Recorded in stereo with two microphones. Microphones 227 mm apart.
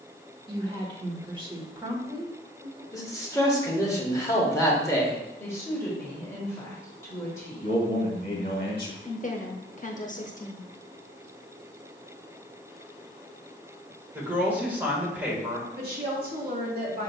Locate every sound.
0.5 s a woman speaking: 20° right (ahead or behind), 1.1 m
2.9 s a man speaking: 15° left (ahead or behind), 1.2 m
5.4 s a woman speaking: 10° left (ahead or behind), 1.3 m
7.6 s a man speaking: 45° left (ahead or behind), 2 m
9.1 s a woman speaking: 35° left (ahead or behind), 0.9 m
14.2 s a woman speaking: 10° right (ahead or behind), 1.4 m
15.8 s a woman speaking: 45° right (ahead or behind), 2 m